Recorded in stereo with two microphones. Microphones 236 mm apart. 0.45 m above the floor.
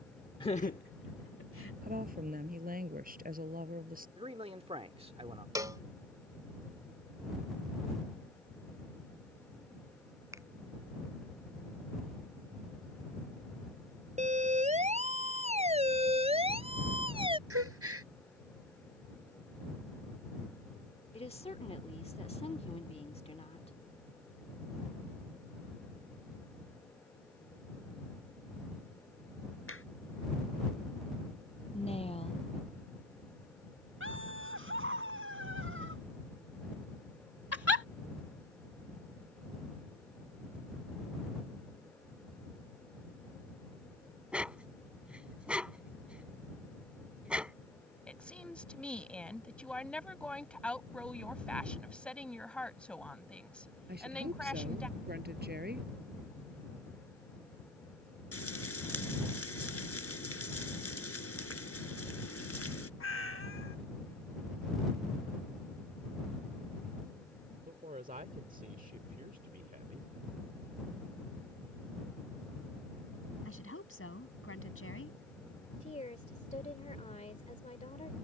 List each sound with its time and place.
0.4 s laughter: 20° left (ahead or behind); by 1.7 s 65° left (ahead or behind)
1.8 s a woman speaking: 40° right (ahead or behind)
4.2 s a man speaking: 25° right (ahead or behind)
5.5 s a cowbell: 15° right (ahead or behind)
10.3 s a finger snap: 15° right (ahead or behind)
14.2 s a siren: 30° right (ahead or behind); by 17.4 s 20° right (ahead or behind)
17.5 s a gasp: 75° right (ahead or behind)
21.1 s a woman speaking: 25° left (ahead or behind)
29.7 s a clap: 65° left (ahead or behind)
31.7 s a woman speaking: 25° left (ahead or behind)
34.0 s laughter: 60° right (ahead or behind)
37.5 s a giggle: 80° left
44.3 s a dog barking: 5° right (ahead or behind)
48.1 s a woman speaking: 5° left (ahead or behind)
53.9 s a woman speaking: 45° right (ahead or behind)
58.3 s frying: 75° left (ahead or behind)
63.0 s a cat meowing: 60° left (ahead or behind)
67.7 s a woman speaking: 35° right (ahead or behind)
73.5 s a woman speaking: 65° left (ahead or behind)
75.8 s a woman speaking: 30° left (ahead or behind)